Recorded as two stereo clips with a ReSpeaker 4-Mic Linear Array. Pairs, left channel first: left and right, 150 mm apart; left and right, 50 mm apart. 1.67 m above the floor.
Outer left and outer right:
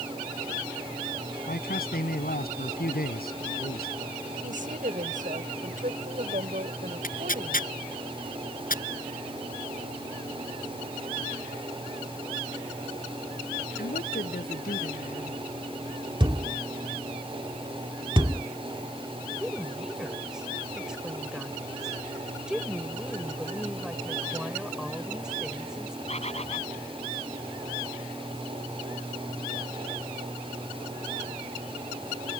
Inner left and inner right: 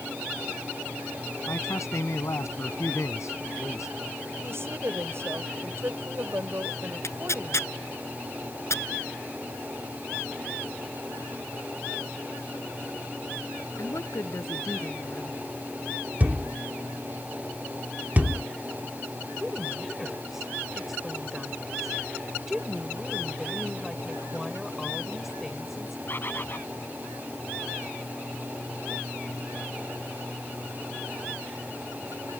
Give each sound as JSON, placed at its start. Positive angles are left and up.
{"t": 1.5, "sound": "a man speaking", "side_deg": 80}
{"t": 4.4, "sound": "a woman speaking", "side_deg": -60}
{"t": 7.0, "sound": "tearing paper", "side_deg": 70}
{"t": 13.8, "sound": "a woman speaking", "side_deg": 75}
{"t": 16.2, "sound": "a thud", "side_deg": -35}
{"t": 19.4, "sound": "a woman speaking", "side_deg": -5}
{"t": 26.1, "sound": "a bird", "side_deg": 45}